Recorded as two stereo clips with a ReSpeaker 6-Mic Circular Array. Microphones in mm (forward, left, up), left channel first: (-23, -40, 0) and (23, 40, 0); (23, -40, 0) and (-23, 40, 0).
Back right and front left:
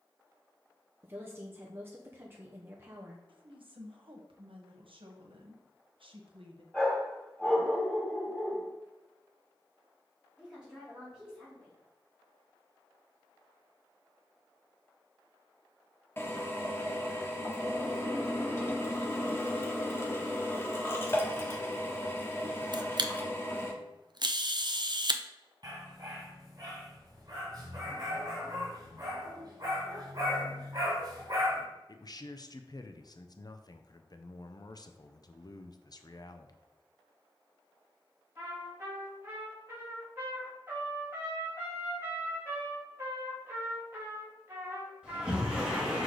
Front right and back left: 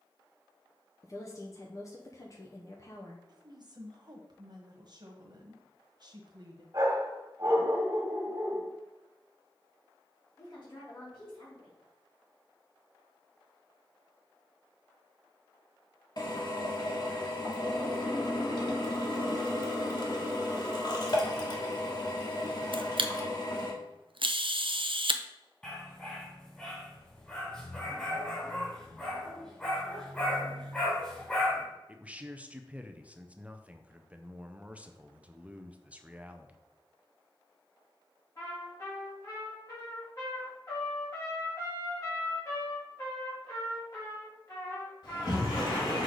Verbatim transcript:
The Philistines had most of the country in their power. Give me some hope, my little Chauvelin, she pleaded. We've got to drive a long piece, haven't we? Sheer stupidity, since nothing could have been more merciful than to lose this reality.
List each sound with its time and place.
1.0 s a woman speaking: 5° right, 0.8 m
3.3 s a woman speaking: 80° left, 1.4 m
6.7 s a dog barking: 160° left, 1.9 m
10.4 s a woman speaking: 25° right, 3.5 m
16.2 s a drill: 65° right, 1.4 m
22.7 s a camera shutter: 95° left, 0.5 m
25.6 s a dog barking: 20° left, 2.5 m
31.9 s a man speaking: 165° right, 0.6 m
38.4 s a trumpet: 5° right, 2.5 m
45.0 s a sliding door: 20° right, 3 m